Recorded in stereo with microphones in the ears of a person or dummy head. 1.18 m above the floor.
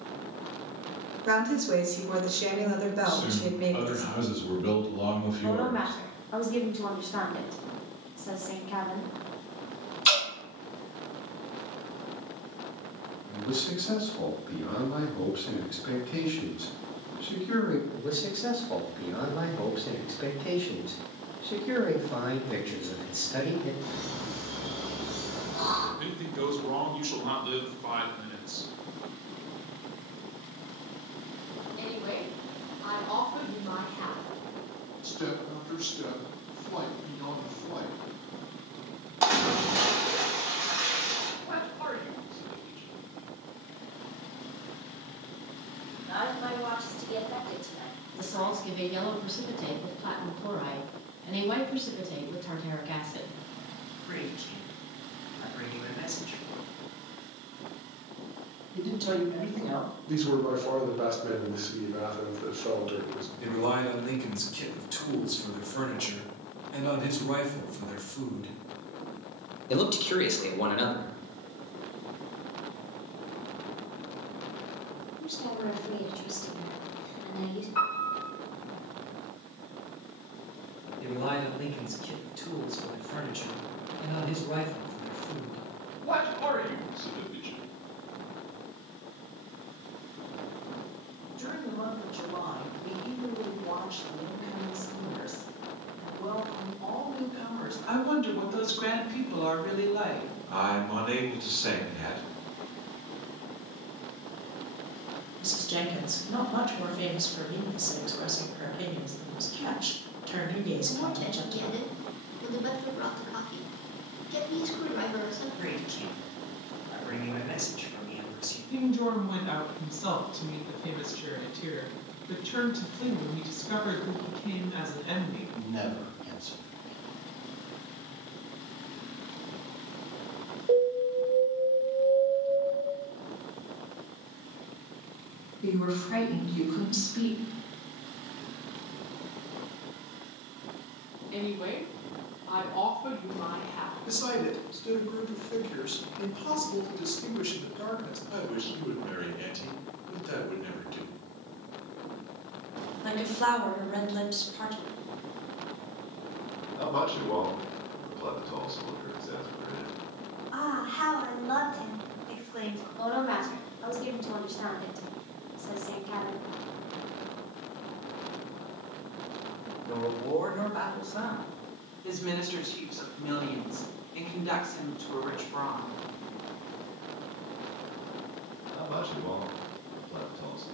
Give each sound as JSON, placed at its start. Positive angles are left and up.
{"t": 1.2, "sound": "a woman speaking", "side_deg": -60, "distance_m": 0.5}
{"t": 3.0, "sound": "a man speaking", "side_deg": 30, "distance_m": 1.5}
{"t": 5.4, "sound": "a woman speaking", "side_deg": 40, "distance_m": 0.8}
{"t": 10.1, "sound": "dripping", "side_deg": 35, "distance_m": 0.9}
{"t": 13.3, "sound": "a man speaking", "side_deg": 10, "distance_m": 1.2}
{"t": 17.9, "sound": "a man speaking", "side_deg": 10, "distance_m": 0.7}
{"t": 23.8, "sound": "laughter", "side_deg": 65, "distance_m": 1.2}
{"t": 26.0, "sound": "a man speaking", "side_deg": -50, "distance_m": 0.5}
{"t": 31.8, "sound": "a woman speaking", "side_deg": 25, "distance_m": 0.6}
{"t": 35.0, "sound": "a woman speaking", "side_deg": 10, "distance_m": 1.2}
{"t": 39.2, "sound": "a splash", "side_deg": -10, "distance_m": 0.5}
{"t": 41.4, "sound": "a man speaking", "side_deg": 35, "distance_m": 1.0}
{"t": 46.0, "sound": "a woman speaking", "side_deg": -65, "distance_m": 0.6}
{"t": 48.2, "sound": "a woman speaking", "side_deg": 40, "distance_m": 1.6}
{"t": 54.0, "sound": "a man speaking", "side_deg": 65, "distance_m": 1.1}
{"t": 58.7, "sound": "a man speaking", "side_deg": -35, "distance_m": 0.8}
{"t": 60.1, "sound": "a man speaking", "side_deg": -30, "distance_m": 0.5}
{"t": 63.4, "sound": "a man speaking", "side_deg": 60, "distance_m": 1.0}
{"t": 69.7, "sound": "a man speaking", "side_deg": 40, "distance_m": 0.5}
{"t": 75.2, "sound": "a woman speaking", "side_deg": 35, "distance_m": 0.6}
{"t": 77.8, "sound": "a piano", "side_deg": 90, "distance_m": 1.1}
{"t": 81.0, "sound": "a man speaking", "side_deg": 40, "distance_m": 1.5}
{"t": 86.0, "sound": "a man speaking", "side_deg": 65, "distance_m": 0.9}
{"t": 91.4, "sound": "a woman speaking", "side_deg": 30, "distance_m": 1.3}
{"t": 97.9, "sound": "a woman speaking", "side_deg": 60, "distance_m": 1.2}
{"t": 100.5, "sound": "a man speaking", "side_deg": -30, "distance_m": 1.1}
{"t": 105.4, "sound": "a woman speaking", "side_deg": -30, "distance_m": 0.5}
{"t": 110.9, "sound": "a woman speaking", "side_deg": 60, "distance_m": 0.7}
{"t": 115.6, "sound": "a man speaking", "side_deg": 30, "distance_m": 0.7}
{"t": 118.7, "sound": "a woman speaking", "side_deg": 40, "distance_m": 1.7}
{"t": 125.5, "sound": "a man speaking", "side_deg": -15, "distance_m": 0.9}
{"t": 130.7, "sound": "an alarm", "side_deg": -55, "distance_m": 0.6}
{"t": 135.6, "sound": "a woman speaking", "side_deg": 60, "distance_m": 1.2}
{"t": 141.3, "sound": "a woman speaking", "side_deg": 35, "distance_m": 0.7}
{"t": 144.1, "sound": "a woman speaking", "side_deg": 60, "distance_m": 1.4}
{"t": 148.3, "sound": "a man speaking", "side_deg": 75, "distance_m": 0.9}
{"t": 153.0, "sound": "a woman speaking", "side_deg": 65, "distance_m": 0.8}
{"t": 156.8, "sound": "a man speaking", "side_deg": 30, "distance_m": 0.8}
{"t": 160.5, "sound": "a woman speaking", "side_deg": 40, "distance_m": 1.4}
{"t": 163.0, "sound": "a woman speaking", "side_deg": 15, "distance_m": 0.8}
{"t": 169.8, "sound": "a man speaking", "side_deg": 55, "distance_m": 1.0}
{"t": 172.0, "sound": "a woman speaking", "side_deg": 85, "distance_m": 1.0}
{"t": 178.7, "sound": "a man speaking", "side_deg": 35, "distance_m": 1.6}